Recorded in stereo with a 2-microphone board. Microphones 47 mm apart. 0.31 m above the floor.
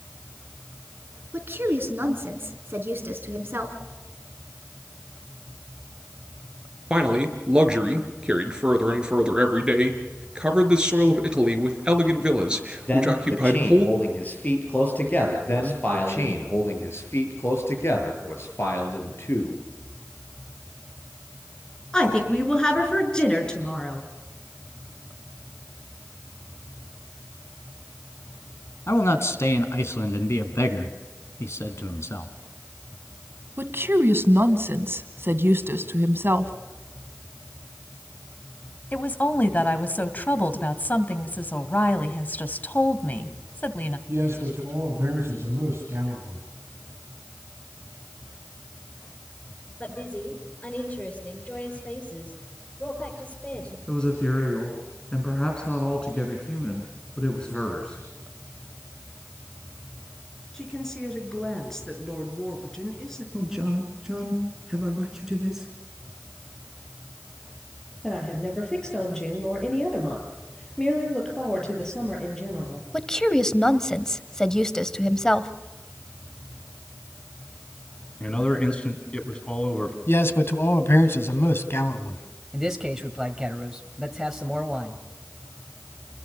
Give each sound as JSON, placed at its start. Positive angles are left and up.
{"t": 1.3, "sound": "a woman speaking", "side_deg": -45, "distance_m": 4.0}
{"t": 6.9, "sound": "a man speaking", "side_deg": -15, "distance_m": 4.0}
{"t": 12.9, "sound": "a man speaking", "side_deg": 35, "distance_m": 6.5}
{"t": 15.5, "sound": "a man speaking", "side_deg": 60, "distance_m": 6.5}
{"t": 21.9, "sound": "a woman speaking", "side_deg": 15, "distance_m": 5.0}
{"t": 28.9, "sound": "a man speaking", "side_deg": 70, "distance_m": 2.5}
{"t": 33.6, "sound": "a woman speaking", "side_deg": -55, "distance_m": 1.9}
{"t": 38.9, "sound": "a woman speaking", "side_deg": 40, "distance_m": 1.8}
{"t": 44.1, "sound": "a man speaking", "side_deg": -55, "distance_m": 8.5}
{"t": 49.8, "sound": "a woman speaking", "side_deg": 25, "distance_m": 6.0}
{"t": 53.9, "sound": "a woman speaking", "side_deg": 20, "distance_m": 4.0}
{"t": 60.5, "sound": "a woman speaking", "side_deg": 10, "distance_m": 5.0}
{"t": 63.3, "sound": "a man speaking", "side_deg": -10, "distance_m": 4.5}
{"t": 68.0, "sound": "a woman speaking", "side_deg": 15, "distance_m": 7.5}
{"t": 72.9, "sound": "a woman speaking", "side_deg": 10, "distance_m": 1.2}
{"t": 78.2, "sound": "a man speaking", "side_deg": 20, "distance_m": 2.5}
{"t": 80.1, "sound": "a man speaking", "side_deg": 55, "distance_m": 2.5}
{"t": 82.5, "sound": "a man speaking", "side_deg": -10, "distance_m": 1.5}